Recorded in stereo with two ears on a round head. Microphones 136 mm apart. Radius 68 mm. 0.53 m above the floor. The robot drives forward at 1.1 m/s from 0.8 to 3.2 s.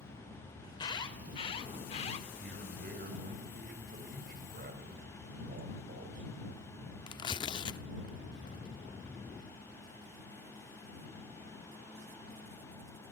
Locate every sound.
0.6 s an alarm: 30° left (ahead or behind), 3 m; by 2.3 s 45° left (ahead or behind), 1.9 m
2.4 s a man speaking: 65° right (ahead or behind), 3.5 m; by 6.3 s 70° right (ahead or behind), 3.5 m
7.1 s tearing paper: 30° left (ahead or behind), 0.6 m